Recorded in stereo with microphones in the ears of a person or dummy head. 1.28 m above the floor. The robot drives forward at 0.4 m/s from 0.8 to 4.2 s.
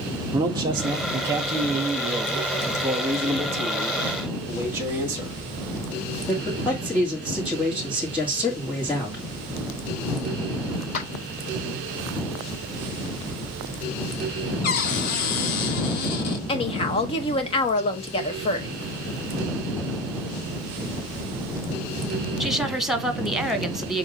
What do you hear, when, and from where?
0.3 s a man speaking: 20° right (ahead or behind), 0.7 m; by 5.3 s 5° right (ahead or behind), 2 m
6.3 s a man speaking: 10° left (ahead or behind), 2.5 m
10.9 s a clap: 40° left (ahead or behind), 3.5 m
14.6 s a cupboard door: 50° left (ahead or behind), 1.1 m
16.5 s a woman speaking: 30° left (ahead or behind), 1.2 m
22.4 s a woman speaking: centre (ahead or behind), 1.1 m